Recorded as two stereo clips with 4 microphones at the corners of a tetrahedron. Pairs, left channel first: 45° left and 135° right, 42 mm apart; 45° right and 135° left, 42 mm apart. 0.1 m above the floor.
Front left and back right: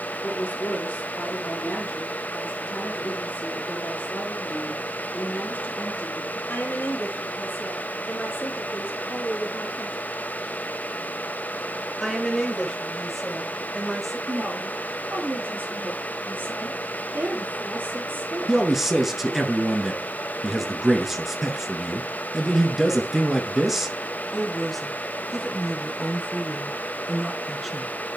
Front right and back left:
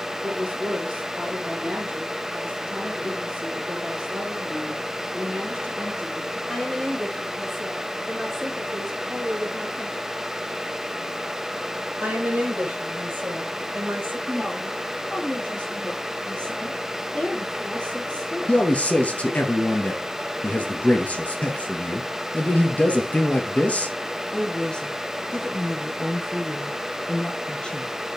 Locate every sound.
0.2 s a woman speaking: 75° left, 3.5 m
6.5 s a woman speaking: 45° left, 3.5 m
12.0 s a woman speaking: 135° left, 2.5 m
14.3 s a woman speaking: 105° right, 6 m
18.5 s a man speaking: 60° right, 1.4 m
24.3 s a woman speaking: 45° right, 1.1 m